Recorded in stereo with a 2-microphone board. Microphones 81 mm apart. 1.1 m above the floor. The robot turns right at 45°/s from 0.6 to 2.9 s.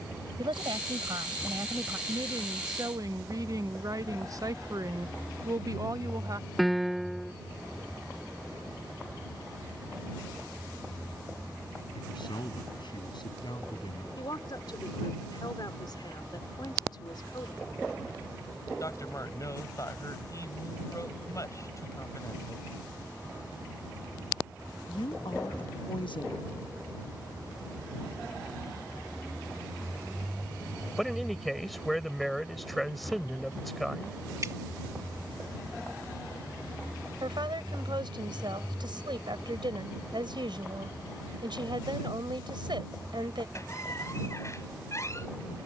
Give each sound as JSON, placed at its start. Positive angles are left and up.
{"t": 0.4, "sound": "a woman speaking", "azimuth_deg": -90}
{"t": 2.1, "sound": "a woman speaking", "azimuth_deg": -95}
{"t": 6.6, "sound": "a piano", "side_deg": 0}
{"t": 11.9, "sound": "a man speaking", "side_deg": 70}
{"t": 14.2, "sound": "a woman speaking", "side_deg": 65}
{"t": 18.8, "sound": "a man speaking", "side_deg": 45}
{"t": 24.9, "sound": "a woman speaking", "side_deg": 85}
{"t": 31.0, "sound": "a man speaking", "side_deg": 0}
{"t": 34.4, "sound": "dripping", "side_deg": -45}
{"t": 37.2, "sound": "a woman speaking", "side_deg": -75}
{"t": 43.5, "sound": "a squeak", "side_deg": 35}